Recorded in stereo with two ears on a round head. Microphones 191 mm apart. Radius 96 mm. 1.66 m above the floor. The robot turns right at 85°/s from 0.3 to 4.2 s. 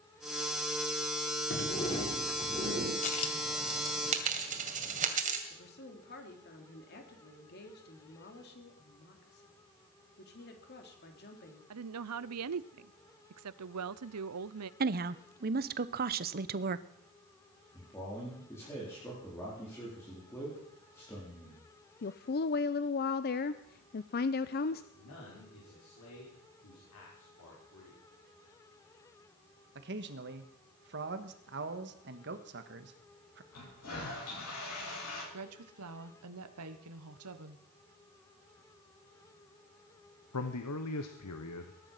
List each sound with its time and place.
1.5 s a sliding door: 115° left, 3 m; by 2.9 s 120° right, 3 m
3.0 s a dropped coin: 40° left (ahead or behind), 2.5 m; by 5.4 s 40° right (ahead or behind), 2.5 m
5.5 s a woman speaking: 50° left (ahead or behind), 3 m
11.7 s a woman speaking: 85° right, 0.6 m
14.8 s a woman speaking: 45° right (ahead or behind), 0.8 m
17.7 s a man speaking: 15° left (ahead or behind), 4.5 m
22.0 s a woman speaking: 45° left (ahead or behind), 0.5 m
24.9 s a man speaking: 85° left, 6 m
29.8 s a man speaking: 55° right (ahead or behind), 1.5 m
33.5 s a toilet flushing: 85° left, 8.5 m
35.3 s a woman speaking: 75° right (ahead or behind), 1.3 m
40.3 s a man speaking: 85° left, 1.2 m